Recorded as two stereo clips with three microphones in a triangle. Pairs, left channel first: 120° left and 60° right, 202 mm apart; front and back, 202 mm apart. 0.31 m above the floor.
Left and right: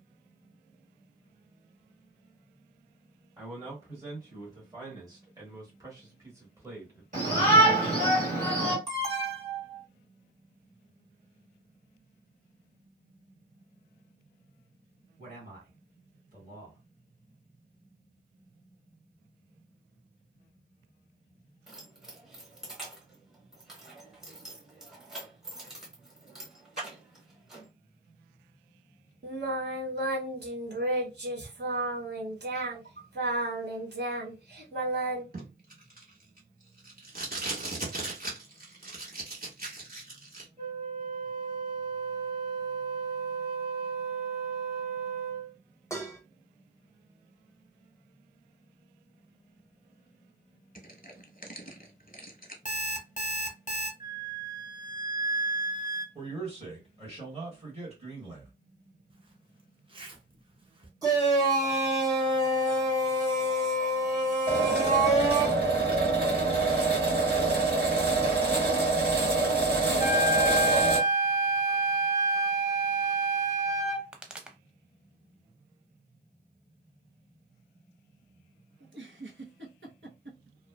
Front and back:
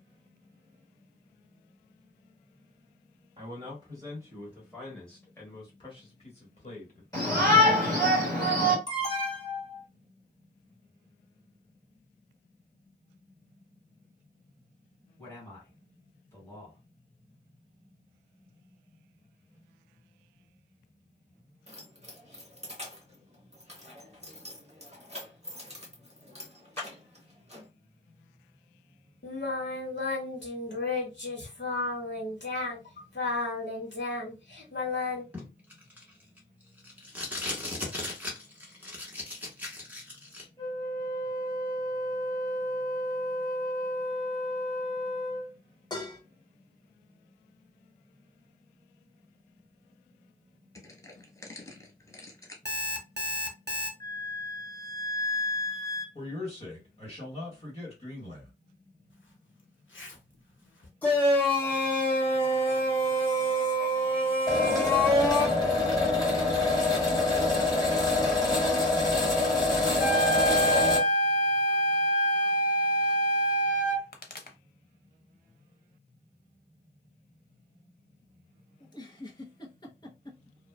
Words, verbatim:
I will now present you with the finest and most precious piece of plate. What am I? The law. My London Bridge is falling down, falling down. My London... For your sake, I shall not forget Greenland.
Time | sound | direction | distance
3.4 | a man speaking | 130° right | 1.4 m
7.1 | a shout | 60° right | 2.0 m
8.9 | an alarm | 150° right | 1.4 m
15.2 | a man speaking | 70° right | 1.9 m
21.7 | keys jangling | 145° right | 0.9 m
26.8 | a clap | 75° right | 1.2 m
29.2 | singing | 30° right | 0.9 m
35.3 | tape being pulled | 100° right | 1.0 m
40.6 | a flute | 60° right | 1.7 m
45.9 | dishes clattering | 55° left | 0.7 m
50.8 | crushing | 75° left | 0.6 m
52.6 | an alarm clock | 160° left | 0.6 m
54.0 | a flute | 70° left | 0.6 m
56.1 | a man speaking | 30° right | 1.7 m
59.1 | a zipper | 5° left | 0.7 m
61.0 | a shout | 65° right | 1.5 m
64.5 | a drill | 65° right | 1.2 m
70.0 | a flute | 155° right | 1.6 m
74.1 | a pop | 25° left | 0.5 m
78.8 | a giggle | 70° right | 0.7 m